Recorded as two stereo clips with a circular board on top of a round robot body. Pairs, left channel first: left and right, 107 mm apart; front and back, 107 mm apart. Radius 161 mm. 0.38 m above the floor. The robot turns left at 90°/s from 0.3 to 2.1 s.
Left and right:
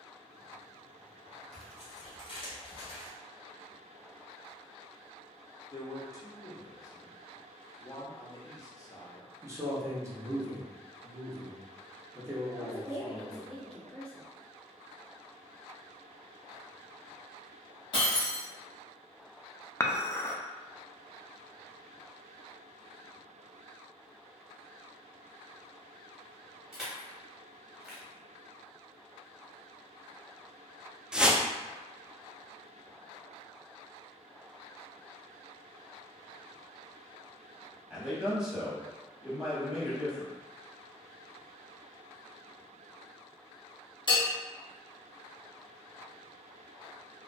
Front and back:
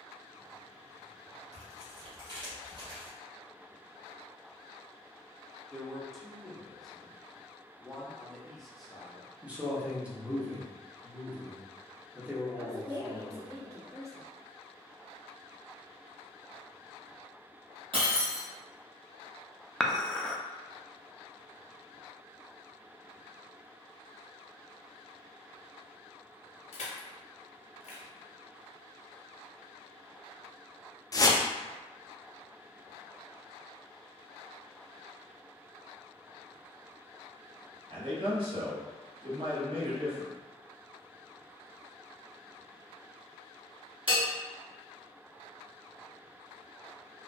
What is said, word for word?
There were two windows, one on the east side. You saw things moving, moving, but they were all falling. And they've done so. It might have made a difference.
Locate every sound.
1.5 s tearing paper: 175° right, 1.0 m; by 3.1 s 130° left, 1.0 m
5.7 s a man speaking: 85° left, 0.9 m
9.4 s a man speaking: 115° right, 0.9 m
12.6 s a woman speaking: 165° left, 1.4 m
17.9 s breaking glass: 140° left, 1.0 m
19.8 s dishes clattering: 80° left, 0.5 m
26.7 s crushing: 5° right, 0.7 m
31.1 s a whoosh: 10° right, 0.5 m
37.9 s a man speaking: 175° right, 1.5 m
44.1 s a bell: 105° left, 1.8 m